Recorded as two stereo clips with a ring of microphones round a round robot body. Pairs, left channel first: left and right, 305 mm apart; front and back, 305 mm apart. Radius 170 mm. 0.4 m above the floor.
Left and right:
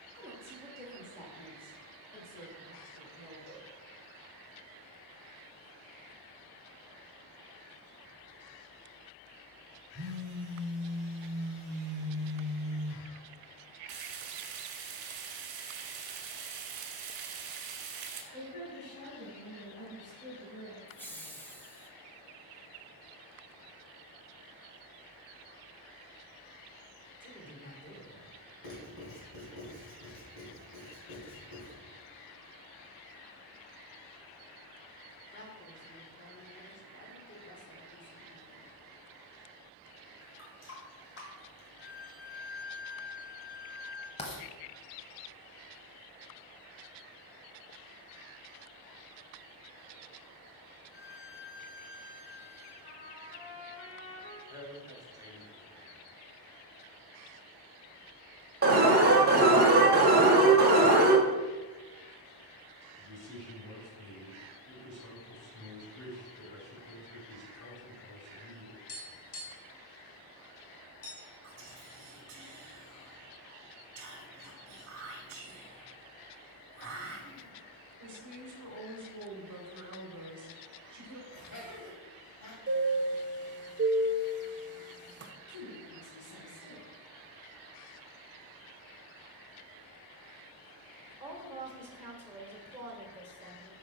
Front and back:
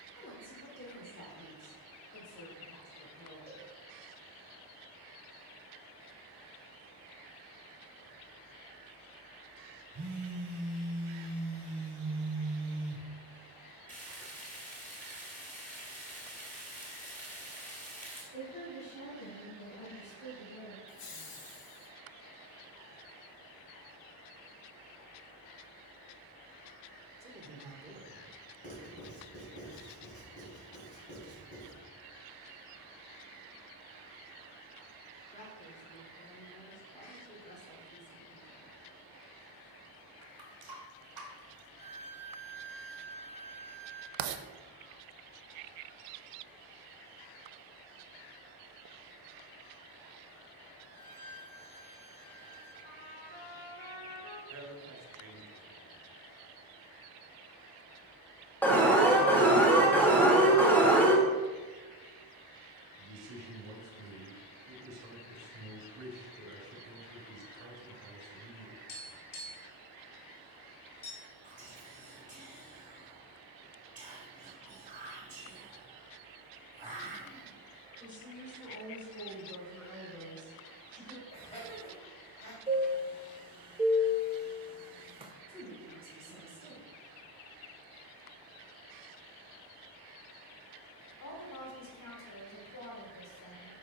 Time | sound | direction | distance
0.1 | a woman speaking | 40° right | 1.4 m
3.5 | a cowbell | 55° left | 2.5 m
9.9 | a phone buzzing | 150° right | 1.3 m
13.9 | frying | 85° right | 1.2 m
18.3 | a woman speaking | 65° left | 2.5 m
20.9 | laughter | 5° left | 1.5 m
27.2 | a man speaking | 125° left | 1.4 m
28.6 | writing | 65° left | 3 m
35.3 | a woman speaking | 55° left | 1.8 m
40.2 | a running tap | 145° left | 1.8 m
41.8 | a violin | 125° left | 0.8 m
44.2 | writing | 165° left | 0.6 m
50.9 | a violin | 60° left | 3 m
52.8 | a trumpet | 50° left | 2.0 m
54.5 | a man speaking | 165° right | 1.1 m
58.6 | an alarm | 80° right | 1.4 m
63.0 | a man speaking | 140° left | 2.5 m
68.9 | tapping | 45° left | 3 m
71.4 | whispering | 110° right | 1.8 m
78.0 | a woman speaking | 85° right | 1.8 m
81.3 | laughter | 70° left | 3 m
82.7 | a chime | 115° right | 0.6 m
85.5 | a woman speaking | 110° left | 3 m
91.2 | a woman speaking | 5° right | 1.6 m